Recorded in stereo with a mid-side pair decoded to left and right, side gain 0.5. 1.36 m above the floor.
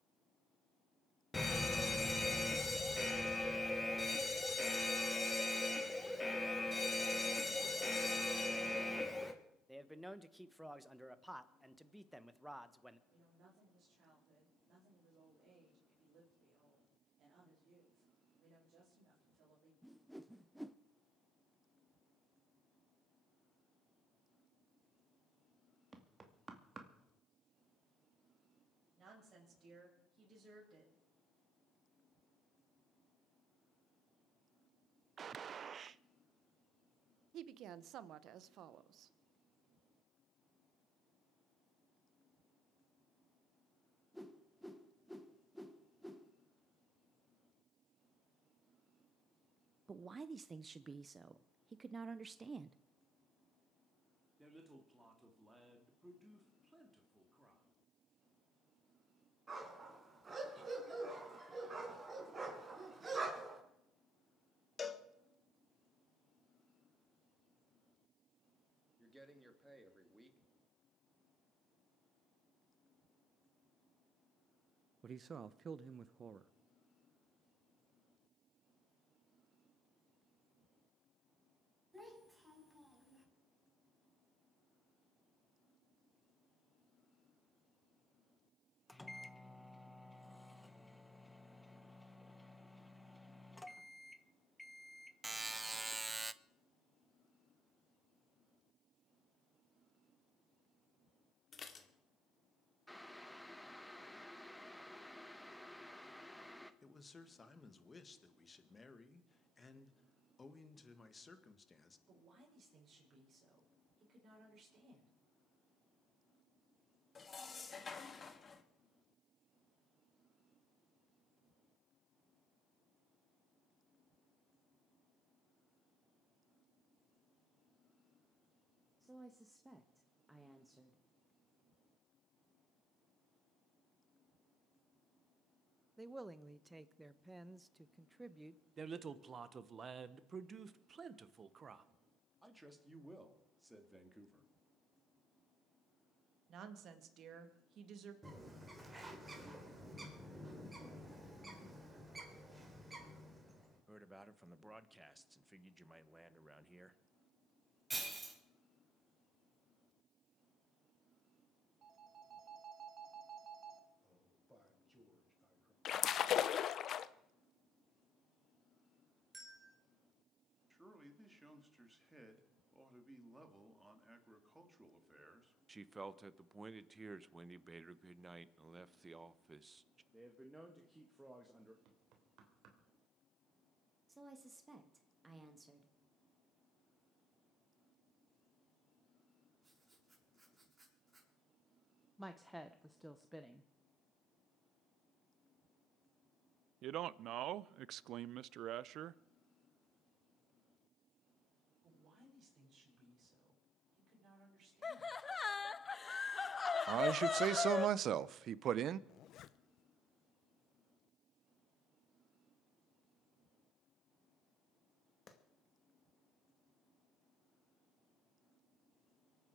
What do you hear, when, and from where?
1.3 s a fire alarm: 20° left, 2 m
9.7 s a man speaking: 5° right, 1.4 m
13.1 s a woman speaking: 65° right, 4 m
19.8 s a whoosh: 5° right, 0.7 m
25.9 s knocking: 25° right, 2.5 m
29.0 s a woman speaking: 40° right, 6 m
35.2 s a gunshot: 45° right, 0.5 m
37.3 s a woman speaking: 65° right, 1.0 m
44.1 s a whoosh: straight ahead, 1.6 m
49.9 s a man speaking: 30° right, 0.6 m
54.4 s a man speaking: 10° right, 2.5 m
59.5 s a dog barking: 30° right, 4 m
64.8 s a cowbell: 35° left, 1.5 m
69.0 s a man speaking: 10° right, 3 m
75.0 s a man speaking: 45° right, 0.7 m
81.9 s a child speaking: 10° right, 6 m
88.9 s a microwave: 5° left, 1.0 m
95.2 s a buzzer: 15° right, 0.7 m
101.5 s dishes clattering: 40° left, 2 m
102.9 s boiling: 5° left, 1.1 m
106.8 s a man speaking: 25° left, 1.9 m
112.1 s a man speaking: 50° right, 6 m
117.2 s dishes clattering: 35° left, 1.6 m
129.0 s a woman speaking: 10° right, 1.5 m
136.0 s a man speaking: 15° right, 0.9 m
138.8 s a man speaking: 40° right, 1.4 m
142.4 s a man speaking: 10° right, 3 m
146.5 s a woman speaking: 60° right, 2 m
148.2 s a bird: 20° right, 3.5 m
153.9 s a man speaking: 10° right, 1.3 m
157.9 s breaking glass: 20° right, 4.5 m
161.8 s a phone ringing: 55° right, 2 m
164.0 s a man speaking: straight ahead, 7 m
165.8 s a splash: 55° left, 0.8 m
169.3 s a bell: 25° right, 4 m
170.7 s a man speaking: 10° right, 3 m
175.7 s a man speaking: 25° right, 0.9 m
180.1 s a man speaking: 10° right, 1.8 m
181.8 s knocking: 70° right, 3.5 m
184.1 s a woman speaking: 25° right, 1.8 m
189.6 s writing: 20° right, 6.5 m
192.2 s a woman speaking: 5° right, 0.9 m
196.8 s a man speaking: 70° right, 0.5 m
201.8 s a man speaking: 55° right, 7 m
204.8 s laughter: 30° left, 0.5 m
206.9 s a man speaking: 60° right, 0.7 m
209.1 s a zipper: 65° left, 0.6 m
215.3 s a clap: 35° left, 2 m